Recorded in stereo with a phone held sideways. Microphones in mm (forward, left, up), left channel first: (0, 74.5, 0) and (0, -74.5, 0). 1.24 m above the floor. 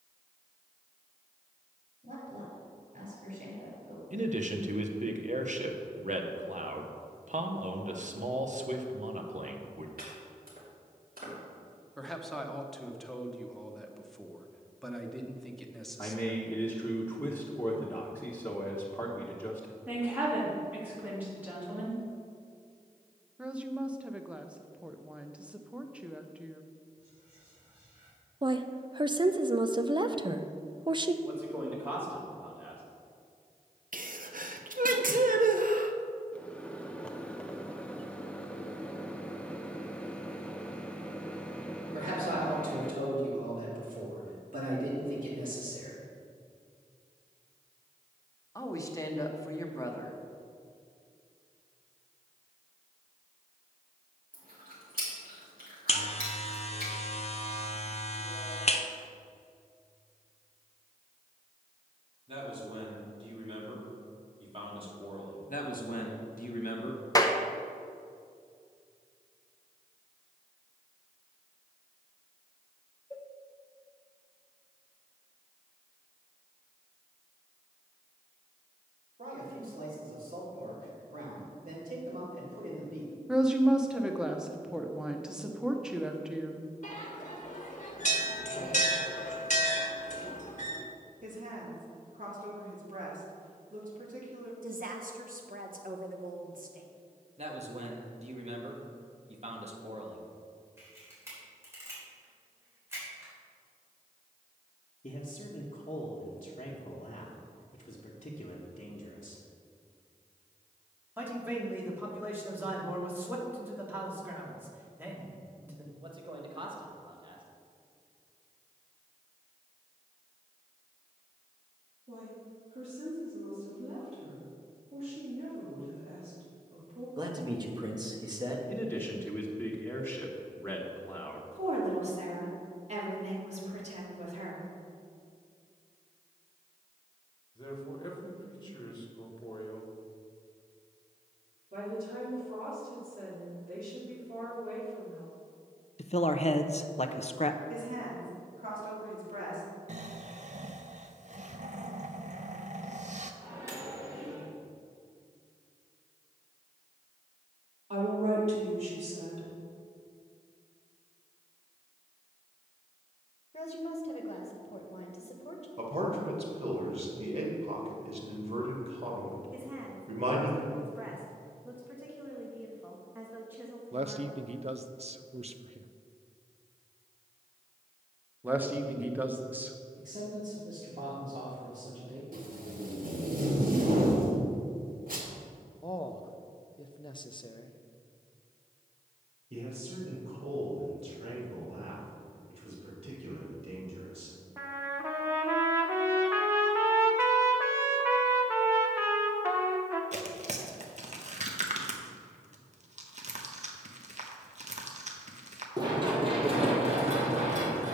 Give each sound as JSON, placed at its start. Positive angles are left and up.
{"t": 2.0, "sound": "a woman speaking", "side_deg": -65, "distance_m": 4.0}
{"t": 4.1, "sound": "a man speaking", "side_deg": -55, "distance_m": 0.9}
{"t": 10.0, "sound": "chopping", "side_deg": -80, "distance_m": 3.0}
{"t": 12.0, "sound": "a man speaking", "side_deg": 0, "distance_m": 0.9}
{"t": 16.0, "sound": "a man speaking", "side_deg": 20, "distance_m": 1.0}
{"t": 19.9, "sound": "a woman speaking", "side_deg": -10, "distance_m": 3.0}
{"t": 23.4, "sound": "a woman speaking", "side_deg": -5, "distance_m": 0.7}
{"t": 27.0, "sound": "whispering", "side_deg": -35, "distance_m": 3.5}
{"t": 28.4, "sound": "a woman speaking", "side_deg": -30, "distance_m": 0.5}
{"t": 31.2, "sound": "a man speaking", "side_deg": -15, "distance_m": 2.5}
{"t": 33.9, "sound": "a sneeze", "side_deg": -70, "distance_m": 0.9}
{"t": 36.3, "sound": "a microwave", "side_deg": 10, "distance_m": 0.6}
{"t": 41.9, "sound": "a man speaking", "side_deg": -70, "distance_m": 3.5}
{"t": 48.5, "sound": "a woman speaking", "side_deg": 20, "distance_m": 1.0}
{"t": 54.3, "sound": "chewing", "side_deg": -75, "distance_m": 3.0}
{"t": 55.9, "sound": "a buzzer", "side_deg": 45, "distance_m": 0.6}
{"t": 62.3, "sound": "a man speaking", "side_deg": -40, "distance_m": 2.5}
{"t": 65.5, "sound": "a man speaking", "side_deg": 70, "distance_m": 1.3}
{"t": 67.2, "sound": "a clap", "side_deg": 25, "distance_m": 0.7}
{"t": 73.1, "sound": "a cowbell", "side_deg": 15, "distance_m": 0.7}
{"t": 79.2, "sound": "a man speaking", "side_deg": -75, "distance_m": 3.5}
{"t": 83.3, "sound": "a woman speaking", "side_deg": -5, "distance_m": 0.9}
{"t": 86.8, "sound": "a bell", "side_deg": 55, "distance_m": 1.3}
{"t": 91.2, "sound": "a woman speaking", "side_deg": -60, "distance_m": 2.5}
{"t": 94.6, "sound": "a woman speaking", "side_deg": -70, "distance_m": 1.3}
{"t": 97.4, "sound": "a man speaking", "side_deg": -50, "distance_m": 1.5}
{"t": 100.8, "sound": "a camera shutter", "side_deg": -15, "distance_m": 3.5}
{"t": 105.0, "sound": "a man speaking", "side_deg": 45, "distance_m": 1.1}
{"t": 111.2, "sound": "a man speaking", "side_deg": -15, "distance_m": 2.0}
{"t": 116.0, "sound": "a man speaking", "side_deg": -35, "distance_m": 1.5}
{"t": 122.1, "sound": "a woman speaking", "side_deg": -45, "distance_m": 2.5}
{"t": 127.2, "sound": "a man speaking", "side_deg": -30, "distance_m": 1.5}
{"t": 128.7, "sound": "a man speaking", "side_deg": 15, "distance_m": 1.0}
{"t": 131.5, "sound": "a woman speaking", "side_deg": -50, "distance_m": 2.5}
{"t": 137.6, "sound": "a man speaking", "side_deg": 30, "distance_m": 1.7}
{"t": 141.7, "sound": "a woman speaking", "side_deg": -75, "distance_m": 2.5}
{"t": 146.0, "sound": "a man speaking", "side_deg": 50, "distance_m": 0.6}
{"t": 147.7, "sound": "a woman speaking", "side_deg": -65, "distance_m": 3.5}
{"t": 149.9, "sound": "snoring", "side_deg": -55, "distance_m": 0.6}
{"t": 153.4, "sound": "a microwave", "side_deg": -20, "distance_m": 2.0}
{"t": 157.9, "sound": "a woman speaking", "side_deg": -50, "distance_m": 3.0}
{"t": 163.5, "sound": "a woman speaking", "side_deg": 45, "distance_m": 1.4}
{"t": 165.8, "sound": "a man speaking", "side_deg": -45, "distance_m": 1.8}
{"t": 169.5, "sound": "a woman speaking", "side_deg": -15, "distance_m": 1.3}
{"t": 173.9, "sound": "a man speaking", "side_deg": -45, "distance_m": 0.5}
{"t": 178.4, "sound": "a man speaking", "side_deg": -10, "distance_m": 0.8}
{"t": 179.9, "sound": "a man speaking", "side_deg": -55, "distance_m": 1.8}
{"t": 182.3, "sound": "tape being pulled", "side_deg": -70, "distance_m": 1.7}
{"t": 185.8, "sound": "a man speaking", "side_deg": 35, "distance_m": 0.6}
{"t": 189.5, "sound": "a man speaking", "side_deg": -45, "distance_m": 3.5}
{"t": 194.6, "sound": "a trumpet", "side_deg": -15, "distance_m": 1.0}
{"t": 200.1, "sound": "tearing paper", "side_deg": -50, "distance_m": 1.0}
{"t": 205.8, "sound": "running footsteps", "side_deg": -30, "distance_m": 2.0}